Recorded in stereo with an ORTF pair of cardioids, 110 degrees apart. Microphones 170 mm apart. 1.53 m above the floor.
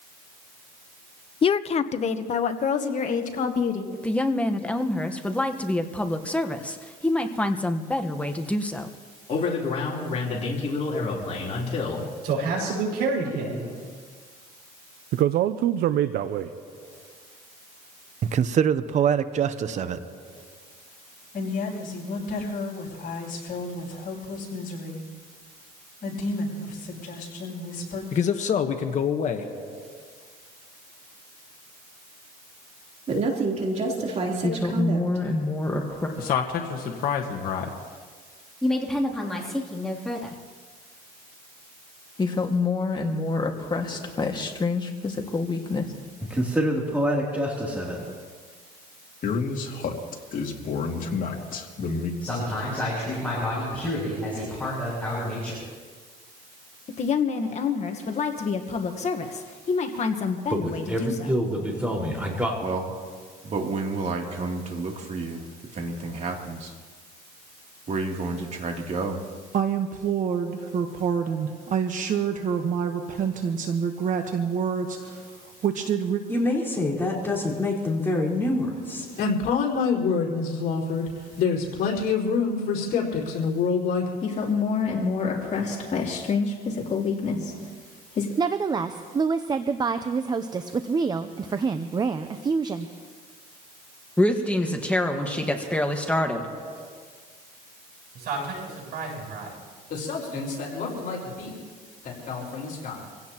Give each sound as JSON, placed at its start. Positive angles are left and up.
{"t": 1.4, "sound": "a woman speaking", "azimuth_deg": 35, "distance_m": 0.6}
{"t": 3.9, "sound": "a woman speaking", "azimuth_deg": 10, "distance_m": 1.2}
{"t": 9.3, "sound": "a man speaking", "azimuth_deg": 40, "distance_m": 4.0}
{"t": 12.2, "sound": "a man speaking", "azimuth_deg": -70, "distance_m": 6.0}
{"t": 15.1, "sound": "a man speaking", "azimuth_deg": -70, "distance_m": 0.6}
{"t": 18.2, "sound": "a man speaking", "azimuth_deg": -45, "distance_m": 0.8}
{"t": 21.3, "sound": "a woman speaking", "azimuth_deg": 55, "distance_m": 10.0}
{"t": 28.1, "sound": "a man speaking", "azimuth_deg": 50, "distance_m": 1.3}
{"t": 33.1, "sound": "a woman speaking", "azimuth_deg": -40, "distance_m": 3.5}
{"t": 34.4, "sound": "a woman speaking", "azimuth_deg": 15, "distance_m": 1.6}
{"t": 36.2, "sound": "a man speaking", "azimuth_deg": 60, "distance_m": 1.6}
{"t": 38.6, "sound": "a woman speaking", "azimuth_deg": 5, "distance_m": 3.0}
{"t": 42.2, "sound": "a woman speaking", "azimuth_deg": 25, "distance_m": 1.9}
{"t": 46.2, "sound": "a man speaking", "azimuth_deg": -10, "distance_m": 3.0}
{"t": 49.2, "sound": "a man speaking", "azimuth_deg": 55, "distance_m": 2.5}
{"t": 52.2, "sound": "a man speaking", "azimuth_deg": 10, "distance_m": 8.0}
{"t": 56.9, "sound": "a woman speaking", "azimuth_deg": 45, "distance_m": 1.3}
{"t": 60.5, "sound": "a man speaking", "azimuth_deg": -10, "distance_m": 5.0}
{"t": 62.6, "sound": "a man speaking", "azimuth_deg": -40, "distance_m": 3.0}
{"t": 69.5, "sound": "a woman speaking", "azimuth_deg": -50, "distance_m": 1.2}
{"t": 76.3, "sound": "a woman speaking", "azimuth_deg": 15, "distance_m": 4.5}
{"t": 79.2, "sound": "a woman speaking", "azimuth_deg": 65, "distance_m": 4.5}
{"t": 84.2, "sound": "a woman speaking", "azimuth_deg": 45, "distance_m": 3.0}
{"t": 88.4, "sound": "a woman speaking", "azimuth_deg": -25, "distance_m": 0.6}
{"t": 94.2, "sound": "a woman speaking", "azimuth_deg": 10, "distance_m": 1.6}
{"t": 98.2, "sound": "a man speaking", "azimuth_deg": -65, "distance_m": 9.0}
{"t": 99.9, "sound": "a man speaking", "azimuth_deg": 55, "distance_m": 5.0}